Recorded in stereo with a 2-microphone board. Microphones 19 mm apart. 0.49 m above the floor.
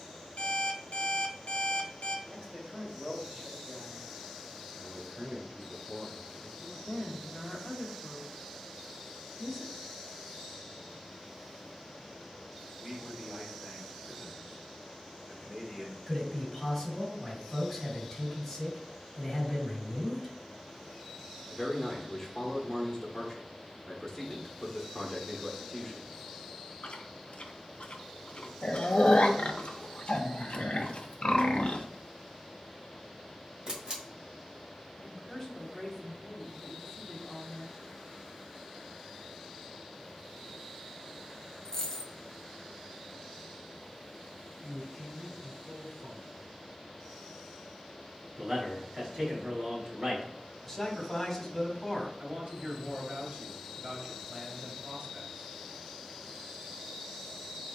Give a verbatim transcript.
Again, our other phone. Is it? We were the Ice Bank prisoners. The Canadian. Could it be possible my folks had been taken sick and they had been removed? The very night which followed Martin's departure, I proceeded to put this project into execution. The letter has taken her long to write. The sacrifice is but a part. I want to hear more about you, about your plans and prospects.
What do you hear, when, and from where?
0.4 s an alarm clock: 70° left (ahead or behind), 0.7 m
2.3 s a man speaking: 35° right (ahead or behind), 2 m
4.8 s a man speaking: 65° right (ahead or behind), 1.5 m
6.9 s a woman speaking: 20° left (ahead or behind), 1.0 m
12.8 s a man speaking: 25° right (ahead or behind), 1.6 m
16.1 s a man speaking: 5° right (ahead or behind), 1.9 m
21.5 s a man speaking: 5° left (ahead or behind), 1.0 m
26.8 s chewing: 65° left (ahead or behind), 0.5 m
33.7 s a camera shutter: 45° right (ahead or behind), 1.4 m
35.0 s a woman speaking: 15° left (ahead or behind), 1.1 m
41.6 s a dropped coin: 20° left (ahead or behind), 0.8 m
44.6 s a man speaking: 5° right (ahead or behind), 1.5 m
48.4 s a man speaking: 45° right (ahead or behind), 1.9 m
50.6 s a man speaking: 10° left (ahead or behind), 1.1 m
52.2 s a man speaking: 65° right (ahead or behind), 2 m